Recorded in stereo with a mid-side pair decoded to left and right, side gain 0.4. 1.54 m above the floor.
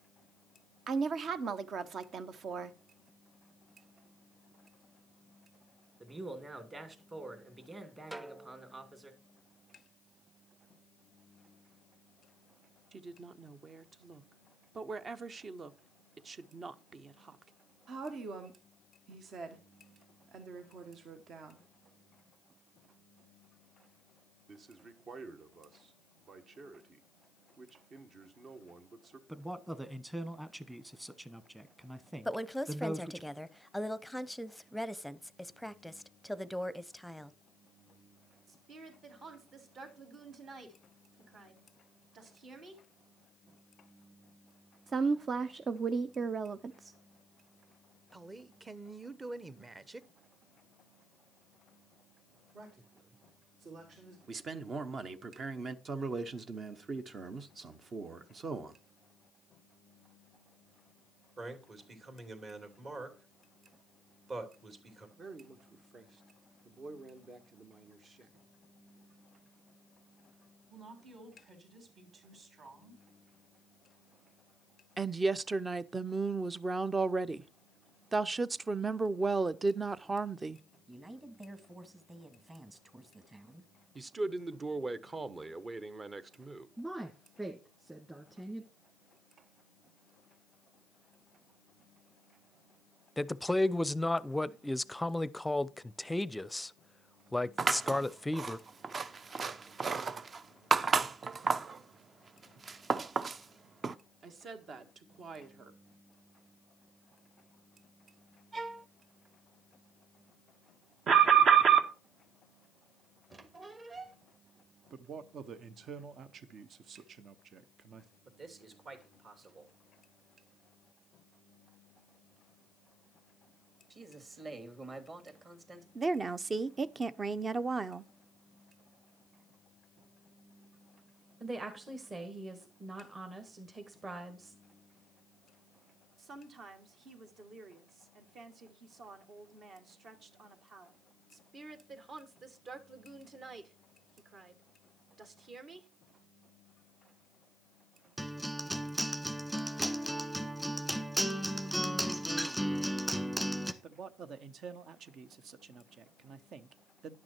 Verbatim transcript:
I never had mully grubs like them before. The mule now dashed forward and began banging upon the officer. She did not know where to look, but wherever she looked, it should not be at Hopkins. How do you, um, he said, and the reporters wrote down. This is required of us by charity, which injures no one but Sir... But what other internal attributes of such an object can I think? But when close friends are together, a little conscious reticence is practiced till the door is tiled. Spirit that haunts this dark lagoon tonight, he cried. Dost hear me? Some flash of witty irrelevance. Polly, can you do any magic? Practically. Selection is... We spend more money preparing men... Some relations demand three terms, some four, and so on. Frank was becoming a man of mark, but was becoming... Very much refreshed. The boy ran back to the miner's shack. Will not the old prejudice be too strong? And yesternight the moon was round already. Thou shouldst remember well it did not harm thee. United their forces, they advanced towards the town. He stood in the doorway calmly, awaiting my next move. My faith, said D'Artagnan. That the plague was not what is commonly called contagious, like the scarlet fever. I said that to quiet her. But what other internal attributes of such an object can I... But this is quite impossible. She is a slave whom I bought at Constance. There now, see, it can't rain yet a while. They actually say he is not honest and takes bribes. Sometimes he was delirious and fancied he saw an old man stretched on a pallet. Spirit that haunts this dark lagoon tonight, he cried. Dost hear me? But what other internal attributes of such an object can I think that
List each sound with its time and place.
0.9 s a woman speaking: 65° right, 1.0 m
6.0 s a man speaking: 35° right, 3 m
8.1 s a snare drum: 20° right, 0.7 m
12.9 s a woman speaking: 50° right, 0.9 m
17.9 s a woman speaking: 65° right, 1.3 m
24.5 s a man speaking: 60° right, 1.5 m
29.3 s a man speaking: 15° right, 1.2 m
32.2 s a woman speaking: 5° right, 0.7 m
38.5 s a woman speaking: 65° right, 3.5 m
44.9 s a woman speaking: 50° right, 0.5 m
48.1 s a man speaking: 30° right, 0.9 m
52.5 s a man speaking: 70° right, 3 m
54.3 s a man speaking: 55° right, 0.9 m
55.9 s a man speaking: 55° right, 0.9 m
61.4 s a man speaking: 55° right, 3 m
65.2 s a man speaking: 55° right, 1.6 m
70.7 s a woman speaking: 60° right, 3.5 m
75.0 s a woman speaking: 35° right, 0.6 m
80.9 s a man speaking: 30° right, 1.8 m
84.0 s a man speaking: 40° right, 0.9 m
86.8 s a woman speaking: 20° right, 1.7 m
93.2 s a man speaking: 5° left, 0.6 m
97.6 s scissors: 45° right, 0.6 m
104.2 s a woman speaking: 65° right, 1.6 m
108.5 s a violin: 50° right, 2 m
111.1 s an alarm: 70° right, 1.4 m
113.3 s a squeak: 40° right, 1.6 m
114.9 s a man speaking: 65° right, 0.7 m
118.2 s a man speaking: 55° right, 2.5 m
123.9 s a man speaking: 45° right, 2.5 m
126.0 s a woman speaking: 40° right, 0.7 m
131.4 s a woman speaking: 40° right, 1.7 m
136.2 s a woman speaking: 65° right, 2.0 m
141.3 s a woman speaking: 55° right, 1.7 m
148.2 s a guitar: 10° right, 1.2 m
153.8 s a man speaking: 70° right, 0.8 m